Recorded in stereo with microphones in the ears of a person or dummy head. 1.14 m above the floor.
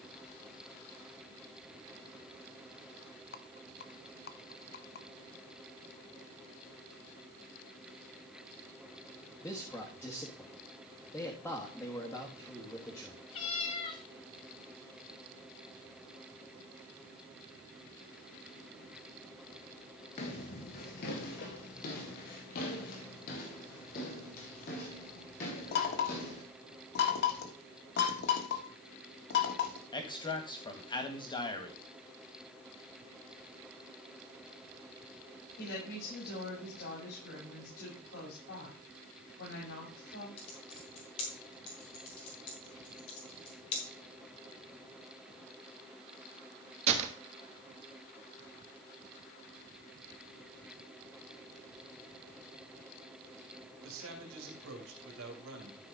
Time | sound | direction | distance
3.3 | a rattle | 50° left (ahead or behind) | 0.7 m
9.4 | a man speaking | 10° left (ahead or behind) | 1.4 m
13.3 | a cat meowing | 35° left (ahead or behind) | 1.1 m
20.2 | footsteps | 35° left (ahead or behind) | 1.5 m
25.7 | knocking | 65° left (ahead or behind) | 1.5 m
29.9 | a man speaking | 30° left (ahead or behind) | 1.8 m
35.6 | a woman speaking | 65° left (ahead or behind) | 6 m
40.4 | typing on a keyboard | 35° left (ahead or behind) | 3 m
46.9 | a gunshot | 40° right (ahead or behind) | 1.4 m
53.8 | a man speaking | 75° right (ahead or behind) | 2.5 m